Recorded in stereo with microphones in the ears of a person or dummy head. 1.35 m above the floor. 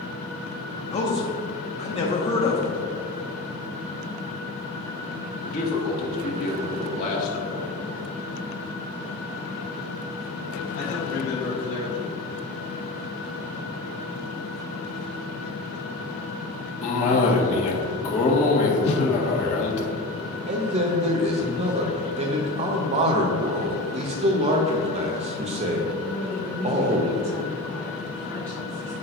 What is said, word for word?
Rosa? I never heard of her. Difficulties we deal with the last one. I don't remember clearly. Madre mía, cómo me duele la garganta. And then there is another. And in our modern world, at least the larger class, who say, oh,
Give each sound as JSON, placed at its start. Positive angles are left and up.
{"t": 0.9, "sound": "a man speaking", "side_deg": 35, "distance_m": 1.4}
{"t": 5.5, "sound": "a man speaking", "side_deg": 45, "distance_m": 2.5}
{"t": 10.8, "sound": "a man speaking", "side_deg": 75, "distance_m": 1.7}
{"t": 16.8, "sound": "a cough", "side_deg": 40, "distance_m": 1.5}
{"t": 18.8, "sound": "a whoosh", "side_deg": 30, "distance_m": 1.0}
{"t": 20.5, "sound": "a man speaking", "side_deg": -30, "distance_m": 0.8}
{"t": 26.0, "sound": "a woman speaking", "side_deg": 15, "distance_m": 1.1}